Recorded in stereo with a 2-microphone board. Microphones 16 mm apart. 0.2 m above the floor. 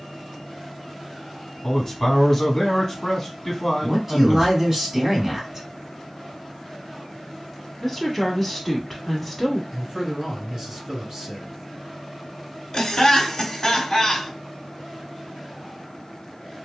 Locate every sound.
1.6 s a man speaking: 25° left (ahead or behind), 1.4 m
3.8 s a man speaking: 25° right (ahead or behind), 1.6 m
7.8 s a woman speaking: 5° left (ahead or behind), 1.5 m
9.7 s a man speaking: 45° right (ahead or behind), 2.5 m
12.7 s laughter: 30° left (ahead or behind), 1.4 m